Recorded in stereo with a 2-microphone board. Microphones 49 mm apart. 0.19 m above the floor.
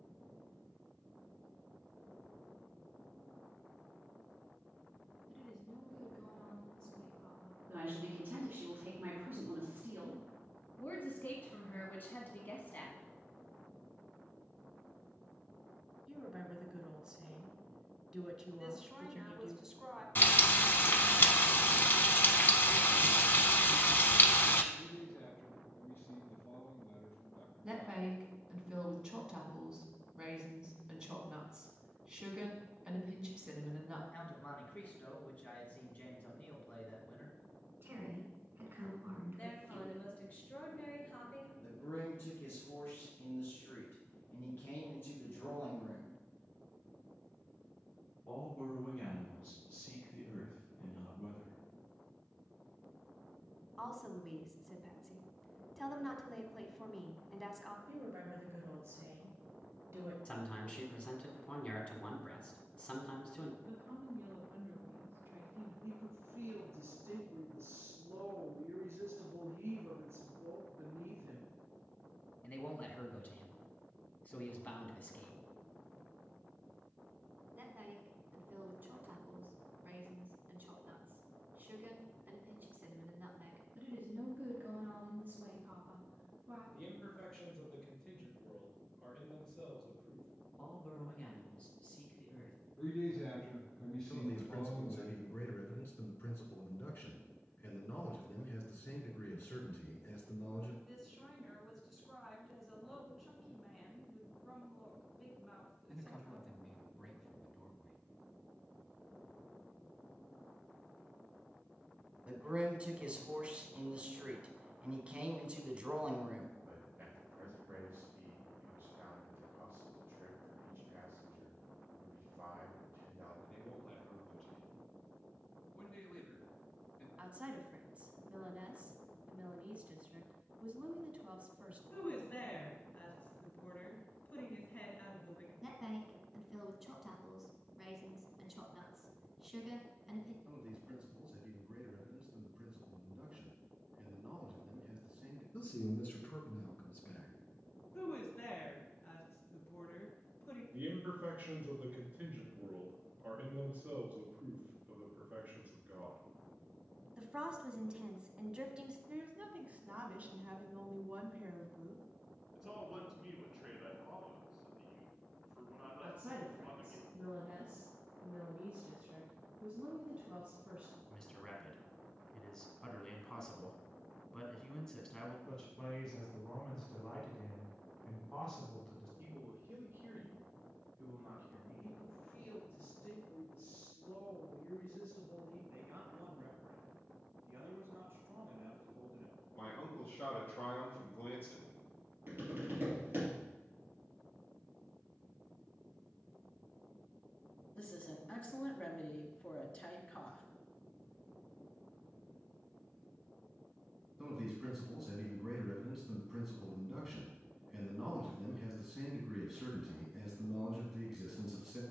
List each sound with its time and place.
5.3 s a woman speaking: 5° right (ahead or behind), 1.9 m; by 7.6 s 25° left (ahead or behind), 3 m
7.7 s a woman speaking: 40° right (ahead or behind), 2.5 m
10.8 s a woman speaking: 40° left (ahead or behind), 1.3 m
16.1 s a woman speaking: 10° right (ahead or behind), 1.1 m
18.6 s a woman speaking: 15° right (ahead or behind), 1.1 m
20.1 s frying: 45° left (ahead or behind), 0.5 m
24.7 s a man speaking: 50° left (ahead or behind), 2.5 m
27.6 s a woman speaking: 15° right (ahead or behind), 2 m
34.1 s a man speaking: 35° left (ahead or behind), 1.8 m
37.8 s a woman speaking: 50° right (ahead or behind), 1.8 m
39.4 s a woman speaking: 30° left (ahead or behind), 2.5 m
41.6 s a man speaking: 45° left (ahead or behind), 2.0 m
48.3 s a man speaking: 25° left (ahead or behind), 4 m
53.8 s a woman speaking: centre (ahead or behind), 1.0 m
57.9 s a woman speaking: 60° right (ahead or behind), 3 m
60.2 s a man speaking: 30° left (ahead or behind), 1.7 m
63.6 s a woman speaking: 45° right (ahead or behind), 2.5 m
65.8 s a woman speaking: 65° right (ahead or behind), 2.5 m
72.4 s a man speaking: 35° left (ahead or behind), 1.2 m
77.5 s a woman speaking: 40° right (ahead or behind), 1.7 m
83.8 s a woman speaking: 40° right (ahead or behind), 2 m
86.7 s a man speaking: 10° left (ahead or behind), 3.5 m
90.6 s a man speaking: 25° left (ahead or behind), 3.5 m
92.8 s a man speaking: 15° left (ahead or behind), 1.7 m
94.1 s a man speaking: 50° left (ahead or behind), 2.5 m
100.8 s a woman speaking: centre (ahead or behind), 1.8 m
105.9 s a man speaking: centre (ahead or behind), 1.2 m
112.3 s a man speaking: 25° right (ahead or behind), 1.1 m
116.7 s a man speaking: 35° right (ahead or behind), 3.5 m
123.4 s a man speaking: 15° left (ahead or behind), 4 m
125.7 s a man speaking: 35° left (ahead or behind), 1.2 m
127.2 s a woman speaking: 30° right (ahead or behind), 1.2 m
131.9 s a woman speaking: 40° left (ahead or behind), 2.5 m
135.6 s a woman speaking: 5° right (ahead or behind), 1.7 m
140.4 s a man speaking: 20° right (ahead or behind), 1.1 m
145.5 s a man speaking: 40° left (ahead or behind), 2 m
147.9 s a woman speaking: 50° left (ahead or behind), 2.5 m
150.7 s a man speaking: 30° right (ahead or behind), 3 m
157.2 s a woman speaking: 20° right (ahead or behind), 1.0 m
159.1 s a woman speaking: 30° right (ahead or behind), 1.1 m
162.6 s a man speaking: 5° right (ahead or behind), 2.5 m
166.0 s a woman speaking: 25° right (ahead or behind), 1.4 m
171.1 s a man speaking: 10° left (ahead or behind), 1.7 m
175.5 s a man speaking: 15° left (ahead or behind), 1.6 m
179.2 s a man speaking: 45° right (ahead or behind), 4 m
181.8 s a woman speaking: 55° left (ahead or behind), 3 m
185.7 s a man speaking: 60° right (ahead or behind), 4 m
189.6 s a man speaking: 40° left (ahead or behind), 3.5 m
192.3 s tapping: 45° right (ahead or behind), 4 m
197.8 s a woman speaking: 35° left (ahead or behind), 1.6 m
204.2 s a man speaking: 5° right (ahead or behind), 1.7 m